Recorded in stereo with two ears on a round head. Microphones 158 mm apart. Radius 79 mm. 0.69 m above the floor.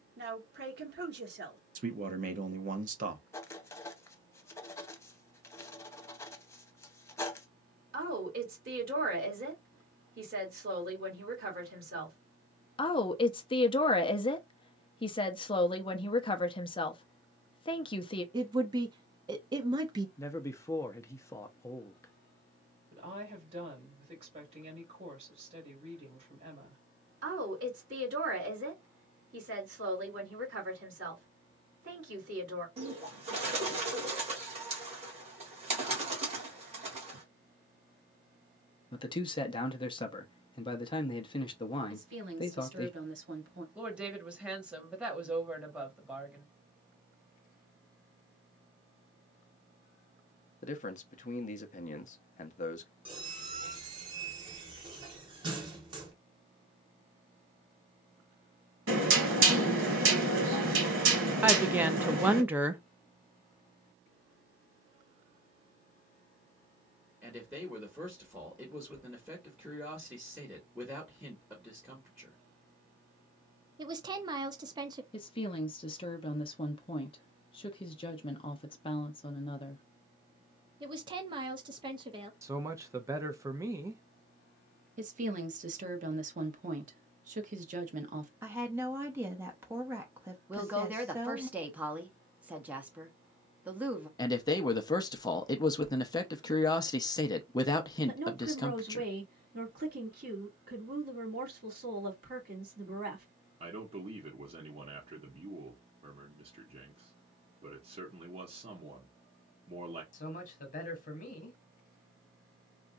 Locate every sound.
0.2 s a woman speaking: 65° right (ahead or behind), 1.6 m
1.8 s a man speaking: 45° right (ahead or behind), 0.7 m
3.3 s writing: 15° left (ahead or behind), 0.6 m
7.9 s a woman speaking: 55° right (ahead or behind), 2.5 m
12.8 s a woman speaking: 30° left (ahead or behind), 0.6 m
18.3 s a woman speaking: 25° right (ahead or behind), 0.6 m
20.2 s a man speaking: 15° left (ahead or behind), 0.6 m
22.9 s a woman speaking: 40° right (ahead or behind), 3 m
27.2 s a woman speaking: 65° right (ahead or behind), 2.5 m
32.8 s a bird: 35° right (ahead or behind), 1.8 m
38.9 s a man speaking: 25° left (ahead or behind), 0.7 m
41.9 s a woman speaking: 70° right (ahead or behind), 1.5 m
43.8 s a woman speaking: 5° right (ahead or behind), 1.3 m
50.6 s a man speaking: 45° left (ahead or behind), 0.6 m
53.0 s a squeak: 25° right (ahead or behind), 1.0 m
58.9 s knocking: 80° right, 2.5 m
61.4 s a woman speaking: 10° right (ahead or behind), 0.5 m
67.2 s a man speaking: centre (ahead or behind), 1.3 m
73.8 s a woman speaking: 25° right (ahead or behind), 0.6 m
75.1 s a woman speaking: 30° left (ahead or behind), 0.6 m
80.8 s a woman speaking: 25° right (ahead or behind), 0.8 m
82.4 s a man speaking: 15° right (ahead or behind), 0.5 m
85.0 s a woman speaking: 45° right (ahead or behind), 0.8 m
88.4 s a woman speaking: 15° right (ahead or behind), 0.9 m
90.5 s a woman speaking: 10° right (ahead or behind), 0.9 m
94.2 s a man speaking: 20° left (ahead or behind), 0.6 m
98.1 s a woman speaking: 55° right (ahead or behind), 1.9 m
103.6 s a man speaking: 35° right (ahead or behind), 0.9 m
110.1 s a man speaking: 45° left (ahead or behind), 1.3 m